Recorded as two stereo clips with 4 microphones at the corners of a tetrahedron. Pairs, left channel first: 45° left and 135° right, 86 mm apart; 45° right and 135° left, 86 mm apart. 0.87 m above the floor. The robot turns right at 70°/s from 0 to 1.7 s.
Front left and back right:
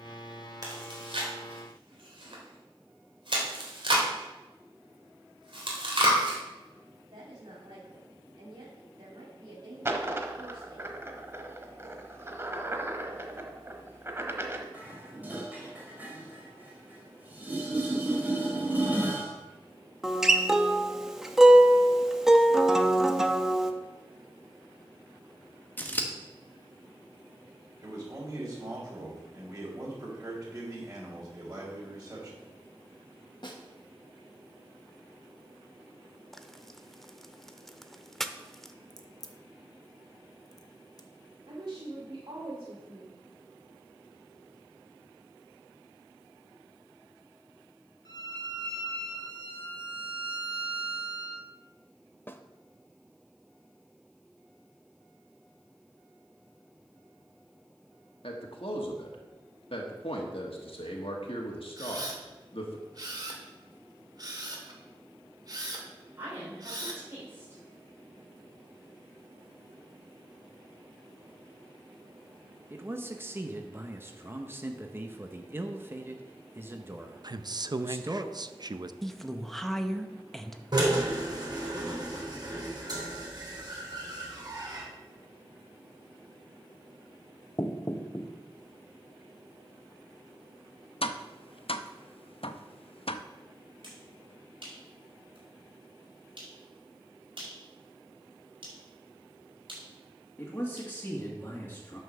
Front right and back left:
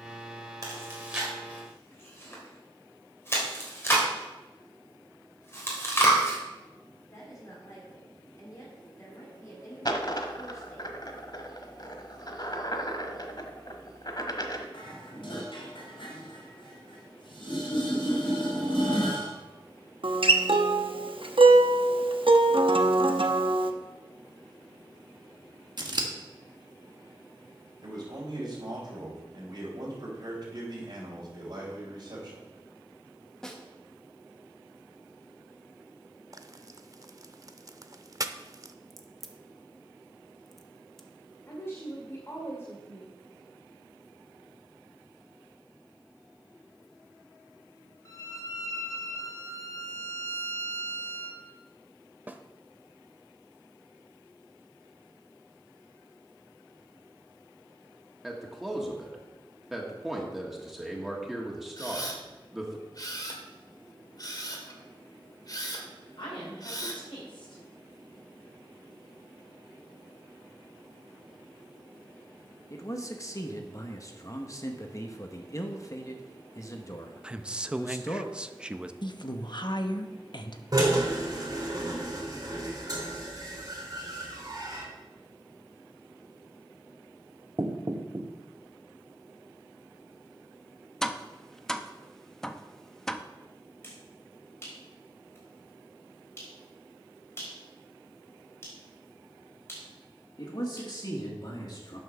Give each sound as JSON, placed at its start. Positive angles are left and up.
{"t": 0.6, "sound": "chewing", "azimuth_deg": 180, "distance_m": 3.0}
{"t": 7.1, "sound": "a woman speaking", "azimuth_deg": -95, "distance_m": 2.5}
{"t": 9.8, "sound": "a dropped coin", "azimuth_deg": -75, "distance_m": 1.2}
{"t": 14.7, "sound": "dishes clattering", "azimuth_deg": -65, "distance_m": 3.0}
{"t": 20.0, "sound": "a guitar", "azimuth_deg": 140, "distance_m": 0.8}
{"t": 25.8, "sound": "scissors", "azimuth_deg": 115, "distance_m": 1.3}
{"t": 27.8, "sound": "a man speaking", "azimuth_deg": 165, "distance_m": 3.5}
{"t": 33.4, "sound": "a snare drum", "azimuth_deg": 35, "distance_m": 1.3}
{"t": 36.3, "sound": "frying", "azimuth_deg": 130, "distance_m": 0.6}
{"t": 38.9, "sound": "a crack", "azimuth_deg": 40, "distance_m": 0.9}
{"t": 41.5, "sound": "a woman speaking", "azimuth_deg": -105, "distance_m": 2.0}
{"t": 48.0, "sound": "a violin", "azimuth_deg": -95, "distance_m": 1.8}
{"t": 52.3, "sound": "a snare drum", "azimuth_deg": 85, "distance_m": 0.6}
{"t": 58.2, "sound": "a man speaking", "azimuth_deg": 50, "distance_m": 1.4}
{"t": 61.8, "sound": "a camera shutter", "azimuth_deg": -90, "distance_m": 1.9}
{"t": 66.2, "sound": "a woman speaking", "azimuth_deg": -70, "distance_m": 4.0}
{"t": 72.7, "sound": "a man speaking", "azimuth_deg": -75, "distance_m": 0.9}
{"t": 77.2, "sound": "a man speaking", "azimuth_deg": -150, "distance_m": 0.5}
{"t": 79.0, "sound": "a woman speaking", "azimuth_deg": -40, "distance_m": 0.8}
{"t": 80.7, "sound": "a drill", "azimuth_deg": 180, "distance_m": 3.5}
{"t": 87.6, "sound": "knocking", "azimuth_deg": 95, "distance_m": 0.7}
{"t": 91.0, "sound": "tapping", "azimuth_deg": 40, "distance_m": 0.5}
{"t": 93.8, "sound": "a finger snap", "azimuth_deg": -105, "distance_m": 4.5}
{"t": 100.4, "sound": "a man speaking", "azimuth_deg": -20, "distance_m": 1.9}